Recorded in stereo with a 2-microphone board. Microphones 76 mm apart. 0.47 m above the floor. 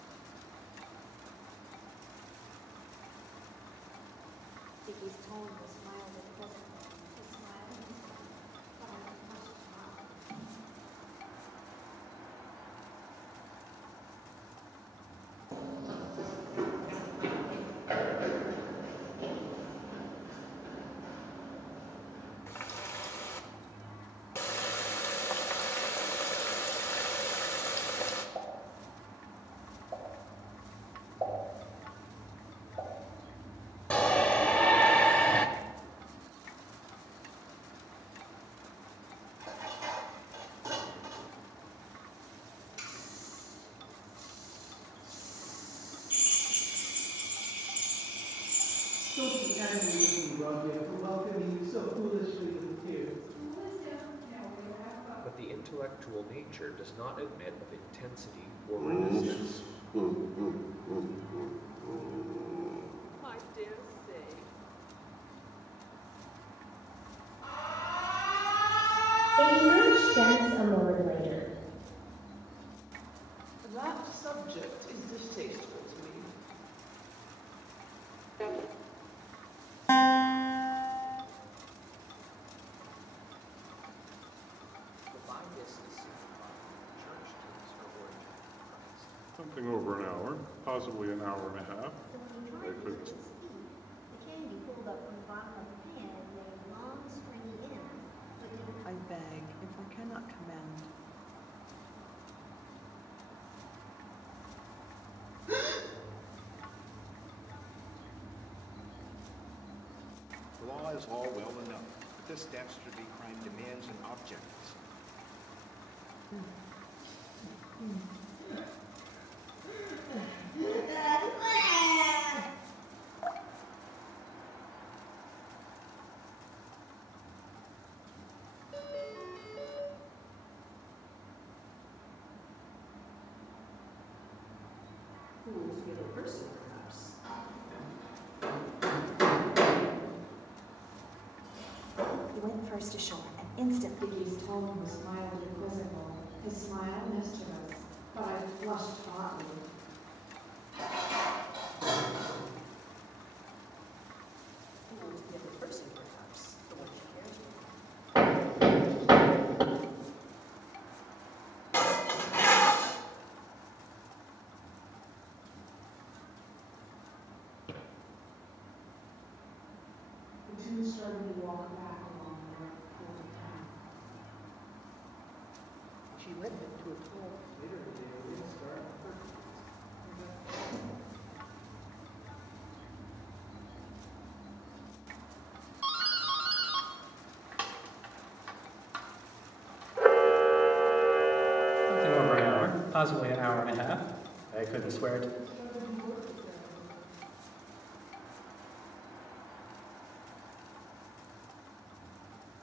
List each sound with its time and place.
4.9 s a woman speaking: 30° right (ahead or behind), 1.4 m; by 10.2 s 65° right (ahead or behind), 5 m
10.3 s a snare drum: 30° right (ahead or behind), 5 m
15.5 s running footsteps: 45° right (ahead or behind), 0.6 m; by 22.4 s 40° right (ahead or behind), 7 m
22.5 s a running tap: 30° left (ahead or behind), 1.0 m
28.4 s a pop: 60° right (ahead or behind), 3 m
33.9 s a shout: 15° left (ahead or behind), 0.9 m
39.4 s dishes clattering: 45° right (ahead or behind), 0.9 m
42.8 s a running tap: 70° right (ahead or behind), 5.5 m
46.1 s a drill: 20° right (ahead or behind), 3.5 m
49.2 s a man speaking: 75° right (ahead or behind), 4 m
53.2 s a woman speaking: 70° right (ahead or behind), 6.5 m
55.2 s a man speaking: 5° left (ahead or behind), 0.9 m
58.8 s laughter: 15° right (ahead or behind), 1.6 m
63.2 s a woman speaking: 15° left (ahead or behind), 0.8 m
67.4 s an alarm: 50° left (ahead or behind), 3.5 m
69.4 s a woman speaking: 65° right (ahead or behind), 2 m
73.6 s a woman speaking: 25° right (ahead or behind), 1.9 m
78.4 s a drawer: 5° right (ahead or behind), 0.6 m
79.9 s a guitar: 35° left (ahead or behind), 1.2 m
85.1 s a man speaking: 60° right (ahead or behind), 1.8 m
89.4 s a man speaking: 15° right (ahead or behind), 0.8 m
92.1 s a woman speaking: 45° right (ahead or behind), 2.5 m
98.8 s a woman speaking: 10° left (ahead or behind), 0.9 m
105.5 s a gasp: 25° right (ahead or behind), 1.1 m
110.6 s a man speaking: 10° right (ahead or behind), 0.7 m
116.3 s crying: 70° left (ahead or behind), 3 m
123.2 s dripping: 40° left (ahead or behind), 0.5 m
128.7 s a doorbell: centre (ahead or behind), 1.5 m
135.4 s a woman speaking: 75° right (ahead or behind), 4 m
137.2 s hammering: 5° right (ahead or behind), 5.5 m
142.3 s a woman speaking: 40° right (ahead or behind), 1.4 m
144.0 s a woman speaking: 80° right, 5.5 m
150.7 s dishes clattering: 80° right, 5.5 m
154.9 s a woman speaking: 45° left (ahead or behind), 1.9 m
158.2 s hammering: 70° right (ahead or behind), 1.4 m
161.7 s dishes clattering: 30° left (ahead or behind), 0.8 m
167.7 s a drawer: 75° left (ahead or behind), 2.5 m
170.5 s a woman speaking: 50° right (ahead or behind), 6.5 m
176.1 s a man speaking: 20° right (ahead or behind), 1.3 m
177.6 s a man speaking: 30° left (ahead or behind), 4 m
180.4 s a zipper: 75° right (ahead or behind), 5.5 m
185.8 s a doorbell: 20° right (ahead or behind), 1.2 m
190.0 s a camera shutter: 5° right (ahead or behind), 0.8 m
191.9 s a man speaking: 10° left (ahead or behind), 2 m
195.3 s a woman speaking: 60° right (ahead or behind), 4 m